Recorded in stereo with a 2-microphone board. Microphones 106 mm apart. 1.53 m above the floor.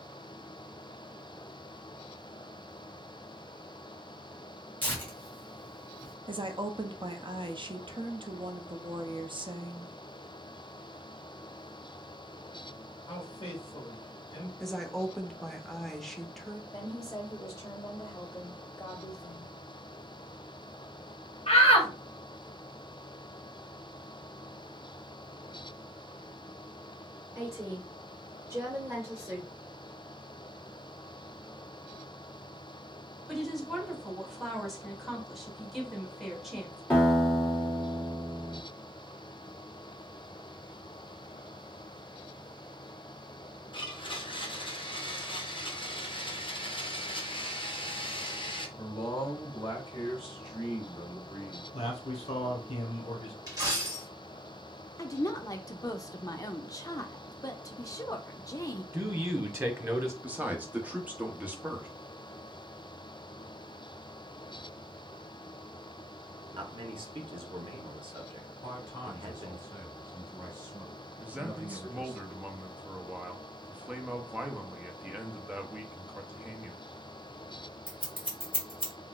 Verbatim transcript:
As I opened my eyes, she turned to one of the warriors, saying, "How faithfully." As I opened my eyes, she turned. Then he said he was turned on to help him. God be thanked. Ah! eighteen. German lentil soup. But it is wonderful what flowers can accomplish if you give them a fair chance. Her long black hair streamed on the breeze. Last we saw of him or his... I do not like to boast of my own child, but to be sure, Jane... Do you take notice? Besides, the troops don't disperse. Not many speeches were made on the subject. Five times has been sailed since rice smoke. Resentment smoldered among them for a while, to flame out violently at the end of that week in Cartagena.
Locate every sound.
4.8 s tearing paper: 15° left (ahead or behind), 1.4 m
6.3 s a woman speaking: 50° right (ahead or behind), 0.5 m
13.1 s a man speaking: 50° left (ahead or behind), 1.6 m
14.6 s a woman speaking: centre (ahead or behind), 0.7 m
16.7 s a woman speaking: 30° left (ahead or behind), 1.5 m
21.5 s a shout: 70° left (ahead or behind), 0.8 m
27.4 s a woman speaking: 30° right (ahead or behind), 1.0 m
33.3 s a woman speaking: centre (ahead or behind), 1.3 m
36.9 s a guitar: 15° left (ahead or behind), 1.6 m
43.7 s a blender: 50° left (ahead or behind), 0.6 m
48.8 s a man speaking: 55° left (ahead or behind), 1.8 m
51.7 s a man speaking: 75° left (ahead or behind), 1.0 m
53.5 s a dropped coin: 35° right (ahead or behind), 1.4 m
55.0 s a woman speaking: 30° left (ahead or behind), 0.5 m
58.9 s a man speaking: 25° right (ahead or behind), 0.8 m
60.2 s a man speaking: 15° right (ahead or behind), 0.7 m
66.5 s a man speaking: 50° right (ahead or behind), 0.8 m
68.6 s a man speaking: 30° left (ahead or behind), 2.5 m
71.2 s a man speaking: 15° right (ahead or behind), 0.5 m
77.9 s scissors: 55° right (ahead or behind), 1.4 m